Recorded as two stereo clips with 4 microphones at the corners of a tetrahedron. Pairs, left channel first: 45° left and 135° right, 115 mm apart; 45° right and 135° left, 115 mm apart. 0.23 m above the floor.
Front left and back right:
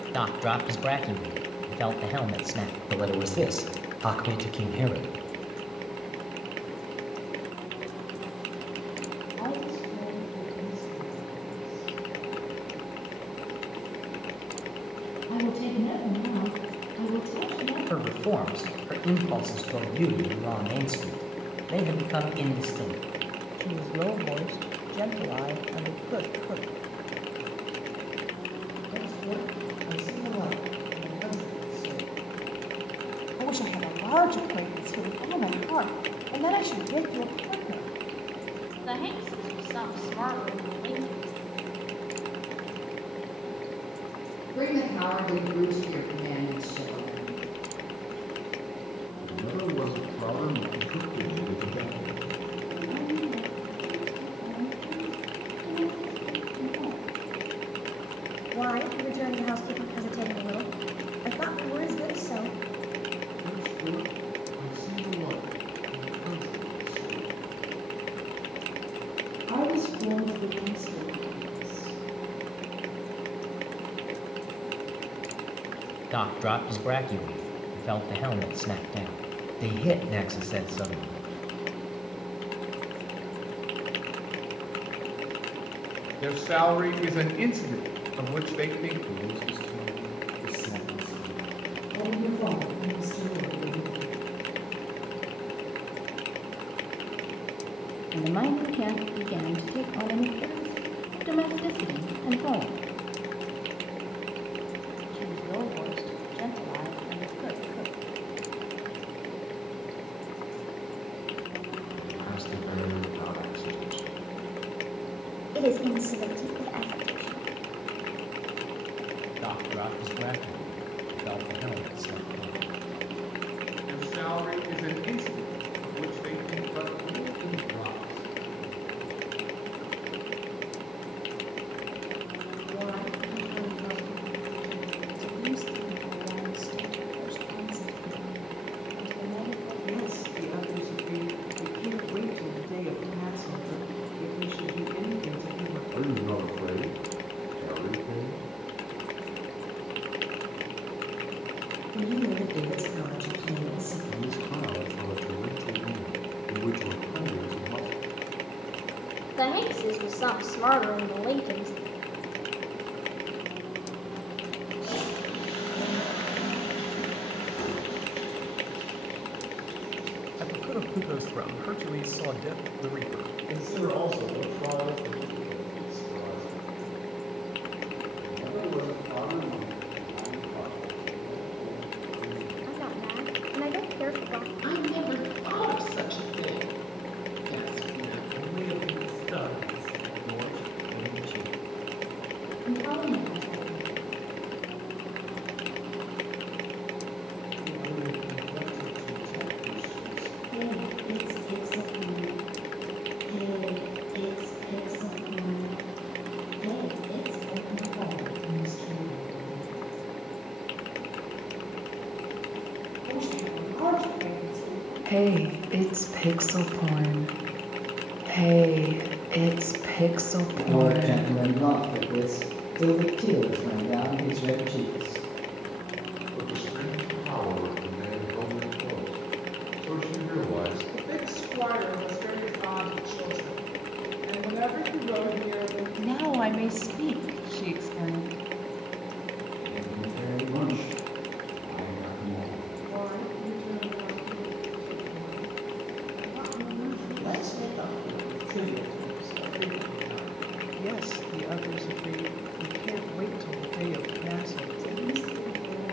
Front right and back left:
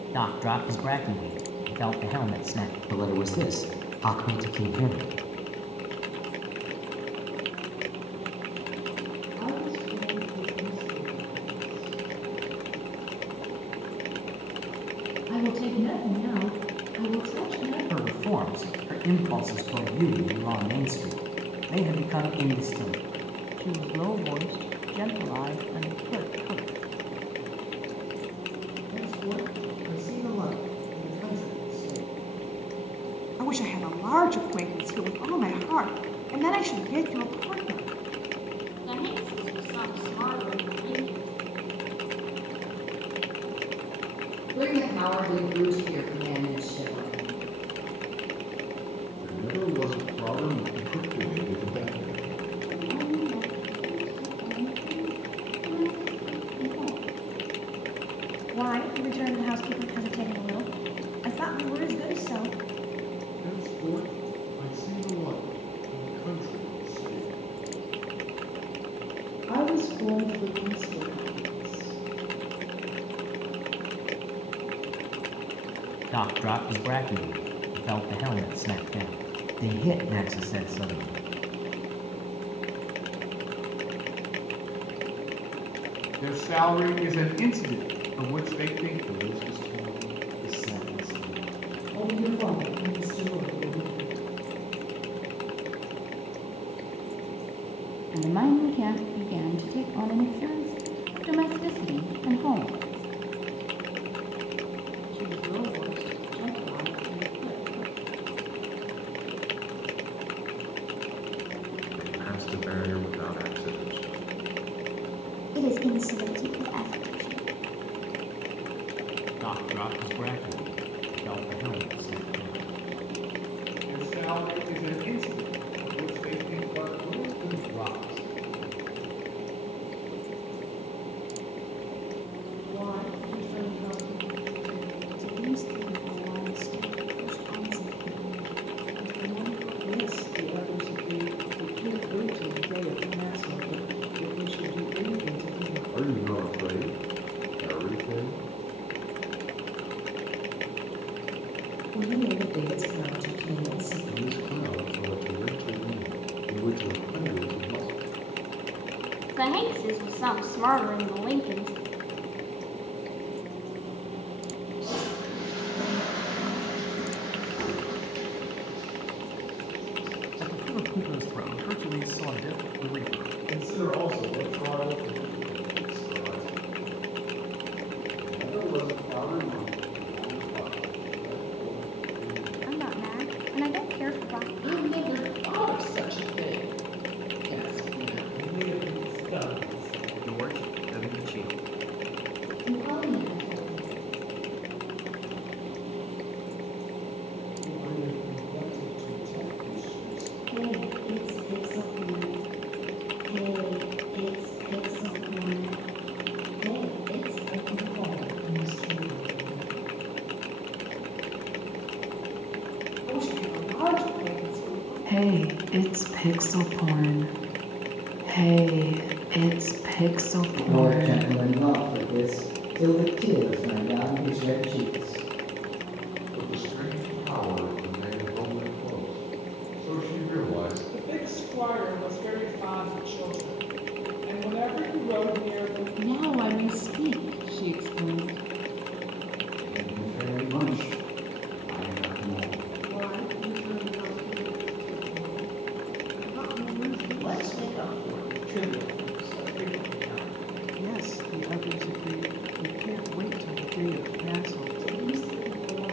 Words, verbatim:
Doc dropped his brachyweed and felt the helmet snap. The letter was this: Acme to King Herod. I will take nothing now. I will touch nothing. Her reforms, her impulses toward you along Main Street, they had become indistinct. She was low-voiced, gentle-eyed, and a good cook. I wish I had a large acquaintance here with all my heart, and then I should get you a partner. The Hankses sound smarter than the Lincolns. Bring the cowardly brute to your companion, Shiva. There never was a prouder man who could with the band. Why? Returned the housekeeper, hesitating a little. I thought we were as good as so. Henceforth, I see no one in the country. I was born for the peaceful happiness. Doc dropped his brachyweed and felt the helmet snap down. They hit, Naxa said suddenly. Their salary is an incident from which they think the race was told the sadness. Only your father and Mister Lord will be. And the mining camp began to take on an appearance, domesticity, and home. She was low-voiced, gentle-eyed, and a good cook. We passed the barrier without accident. It is incivility with affectation. Doc dropped his brachyweed and felt the helmet snap down. Their salary is an incident of which they think but little is lost. Why? To these three are long stayed first onset and the moment. Yes, the others agree. They can't wait till the day of Passover if they should do anything to him. Are you not afraid, Harry King? When you know that David's crowds are keen and secret. These crowds are a torrential band in which are hundreds of muscles. The Hankses will sound smarter than the Lincolns. At the foot of Pluto's throne, Hercules saw death await. Consider also what trials the difficulties arise. Never was a prouder monk on the spot. I'm not mad, and I don't care for what. I never thought of such a thing. Yes, yeah. Only a big stud. George, I meet you. And calling it my husband. Hey, it's pixel porn. Hey, it's pixel porn. Lord gentleman laughed at this, till the tears ran down his red cheeks. But the strange power of the man held her close, so she realized. The big squire was very fond of children, and whenever he rode near them. Now I may speak, she exclaimed. Thank you very much. I got them all. Why? Let's make up for trivial things a different time. Yes, the others agree. We can't wait till the day of Passover.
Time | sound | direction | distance
0.1 | a man speaking | 50° right | 1.0 m
2.9 | a man speaking | 50° right | 1.4 m
9.4 | a woman speaking | 95° left | 1.7 m
15.3 | a woman speaking | 40° left | 3 m
17.9 | a man speaking | 115° left | 1.5 m
23.6 | a woman speaking | 170° right | 1.0 m
28.9 | a man speaking | 85° left | 2.0 m
33.4 | a woman speaking | 40° left | 1.3 m
38.9 | a woman speaking | 35° right | 2 m
44.5 | a woman speaking | 105° left | 6 m
49.2 | a man speaking | 15° left | 3.5 m
50.8 | a man speaking | 55° left | 4 m
52.7 | a woman speaking | 150° right | 8.5 m
58.5 | a woman speaking | 25° left | 1.6 m
63.4 | a man speaking | 110° right | 3 m
69.5 | a woman speaking | 155° right | 3.5 m
76.1 | a man speaking | 20° right | 1.0 m
79.6 | a man speaking | 120° left | 1.3 m
86.2 | a man speaking | 60° right | 1.4 m
89.1 | a man speaking | 85° left | 4 m
91.9 | a woman speaking | 60° left | 4.5 m
98.1 | a woman speaking | 100° left | 1.0 m
105.1 | a woman speaking | 125° left | 2 m
112.0 | a man speaking | 25° left | 2.5 m
115.5 | a woman speaking | 170° left | 1.4 m
119.4 | a man speaking | 110° right | 1.8 m
123.9 | a man speaking | 135° left | 4 m
127.0 | a man speaking | 35° left | 4 m
132.7 | a woman speaking | 135° left | 5 m
135.2 | a woman speaking | 170° right | 1.7 m
139.8 | a woman speaking | 155° left | 3 m
145.9 | a man speaking | 170° right | 9 m
151.9 | a woman speaking | 155° left | 3.5 m
154.1 | a man speaking | 15° right | 2 m
159.4 | a woman speaking | 75° left | 1.1 m
164.8 | a toilet flushing | 85° left | 7.5 m
170.4 | a man speaking | 85° right | 1.0 m
173.5 | a man speaking | 155° right | 7.5 m
178.2 | a man speaking | 160° right | 9.5 m
182.7 | a woman speaking | 135° right | 0.9 m
184.6 | a woman speaking | 95° left | 3 m
188.3 | a man speaking | 140° left | 4.5 m
190.2 | a man speaking | 135° right | 1.6 m
192.7 | a woman speaking | 130° left | 7 m
197.6 | a man speaking | 155° left | 6 m
200.5 | a woman speaking | 95° left | 3.5 m
207.5 | a woman speaking | 125° left | 8.5 m
213.1 | a woman speaking | 135° right | 6.5 m
215.1 | a woman speaking | straight behind | 1.2 m
220.6 | a man speaking | 125° left | 5 m
226.4 | a man speaking | 145° left | 6.5 m
230.9 | a woman speaking | 170° left | 4 m
236.0 | a woman speaking | 130° left | 1.5 m
239.6 | a man speaking | 140° right | 7 m
242.8 | a woman speaking | 125° right | 2.5 m
247.2 | a man speaking | 125° right | 6 m
250.8 | a woman speaking | 125° left | 1.1 m
254.8 | a woman speaking | 40° left | 5.5 m